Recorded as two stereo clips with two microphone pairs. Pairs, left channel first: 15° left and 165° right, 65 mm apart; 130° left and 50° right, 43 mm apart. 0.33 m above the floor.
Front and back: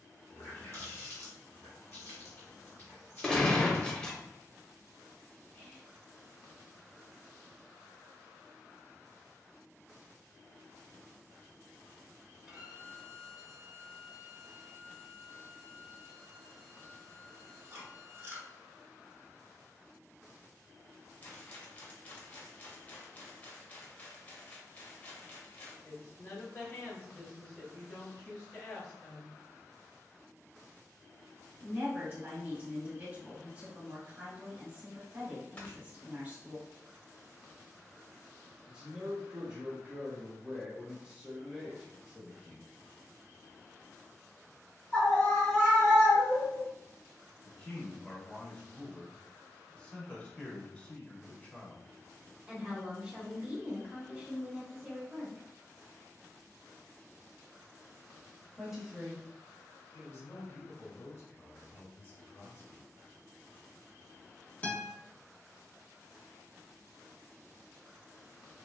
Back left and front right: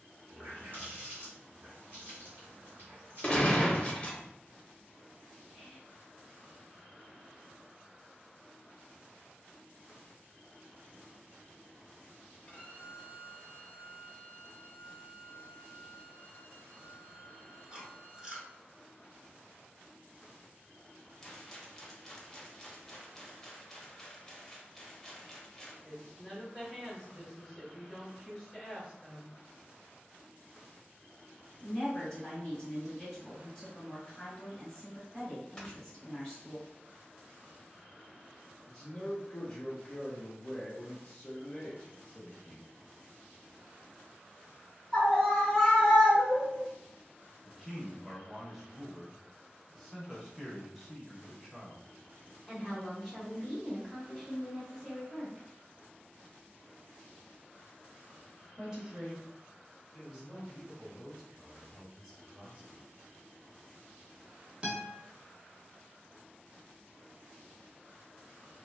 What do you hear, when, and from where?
0.3 s a running tap: 30° right, 1.5 m
3.2 s a gunshot: 85° left, 0.7 m
5.5 s whispering: 10° right, 1.5 m
12.5 s a violin: 125° left, 1.2 m
17.7 s chewing: 120° right, 0.9 m
21.2 s a rattle: 55° left, 0.7 m
25.8 s a woman speaking: 15° left, 1.6 m
31.6 s a woman speaking: 170° right, 1.5 m
35.6 s snoring: 60° left, 0.8 m
38.7 s a man speaking: 150° left, 0.8 m
44.9 s a scream: 60° left, 1.5 m
47.4 s a man speaking: 30° left, 0.9 m
52.5 s a woman speaking: 160° right, 1.1 m
58.6 s a woman speaking: 100° right, 1.0 m
59.9 s a man speaking: 10° left, 1.5 m
64.6 s a guitar: 20° right, 1.0 m